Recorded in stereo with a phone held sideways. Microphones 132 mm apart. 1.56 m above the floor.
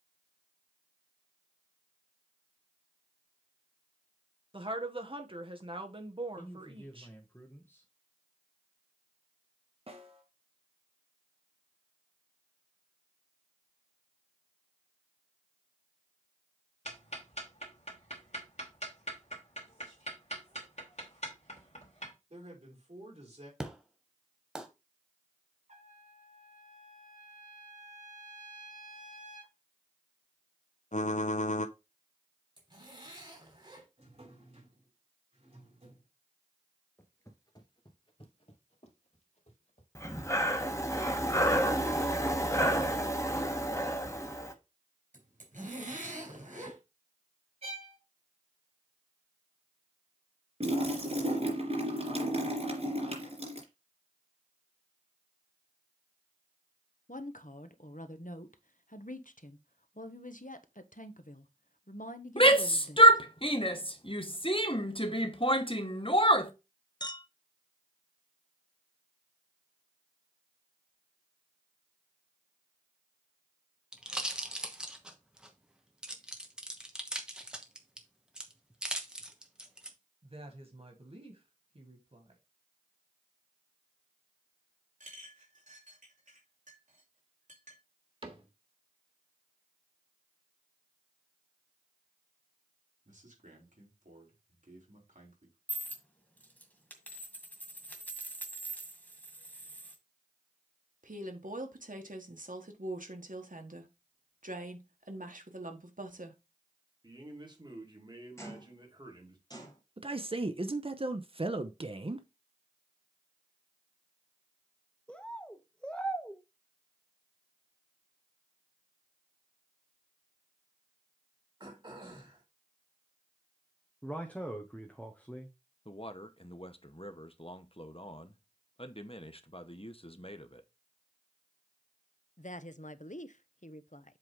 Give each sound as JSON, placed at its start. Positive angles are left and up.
{"t": 4.5, "sound": "a woman speaking", "side_deg": -40, "distance_m": 1.3}
{"t": 6.4, "sound": "a man speaking", "side_deg": 15, "distance_m": 1.3}
{"t": 9.9, "sound": "a snare drum", "side_deg": -45, "distance_m": 1.3}
{"t": 16.9, "sound": "ticking", "side_deg": 60, "distance_m": 2.5}
{"t": 22.3, "sound": "a man speaking", "side_deg": -55, "distance_m": 4.0}
{"t": 23.6, "sound": "an explosion", "side_deg": -5, "distance_m": 1.0}
{"t": 25.7, "sound": "a trumpet", "side_deg": -60, "distance_m": 1.9}
{"t": 30.9, "sound": "typing on a keyboard", "side_deg": 65, "distance_m": 0.6}
{"t": 32.6, "sound": "a zipper", "side_deg": -35, "distance_m": 3.0}
{"t": 34.0, "sound": "a drawer", "side_deg": -50, "distance_m": 4.0}
{"t": 37.0, "sound": "footsteps", "side_deg": 15, "distance_m": 1.5}
{"t": 40.0, "sound": "breathing", "side_deg": 25, "distance_m": 0.9}
{"t": 45.1, "sound": "a zipper", "side_deg": -75, "distance_m": 3.5}
{"t": 47.6, "sound": "a violin", "side_deg": -50, "distance_m": 4.0}
{"t": 50.6, "sound": "a splash", "side_deg": -50, "distance_m": 5.0}
{"t": 57.1, "sound": "a woman speaking", "side_deg": 80, "distance_m": 0.9}
{"t": 62.4, "sound": "a shout", "side_deg": 40, "distance_m": 0.9}
{"t": 67.0, "sound": "a clink", "side_deg": 35, "distance_m": 0.5}
{"t": 73.9, "sound": "a pop", "side_deg": -5, "distance_m": 1.1}
{"t": 80.2, "sound": "a woman speaking", "side_deg": -55, "distance_m": 1.3}
{"t": 85.0, "sound": "a clink", "side_deg": -70, "distance_m": 2.5}
{"t": 88.2, "sound": "a cupboard door", "side_deg": -45, "distance_m": 1.4}
{"t": 93.0, "sound": "a man speaking", "side_deg": -75, "distance_m": 3.5}
{"t": 95.7, "sound": "a dropped coin", "side_deg": 10, "distance_m": 1.8}
{"t": 101.0, "sound": "a woman speaking", "side_deg": -90, "distance_m": 1.3}
{"t": 107.0, "sound": "a man speaking", "side_deg": -35, "distance_m": 2.5}
{"t": 108.4, "sound": "footsteps", "side_deg": 20, "distance_m": 1.6}
{"t": 110.0, "sound": "a man speaking", "side_deg": -45, "distance_m": 0.6}
{"t": 115.1, "sound": "a bird", "side_deg": 10, "distance_m": 0.7}
{"t": 121.6, "sound": "throat clearing", "side_deg": -40, "distance_m": 3.0}
{"t": 124.0, "sound": "a man speaking", "side_deg": 10, "distance_m": 0.9}
{"t": 125.8, "sound": "a man speaking", "side_deg": 45, "distance_m": 0.8}
{"t": 132.4, "sound": "a woman speaking", "side_deg": 70, "distance_m": 0.6}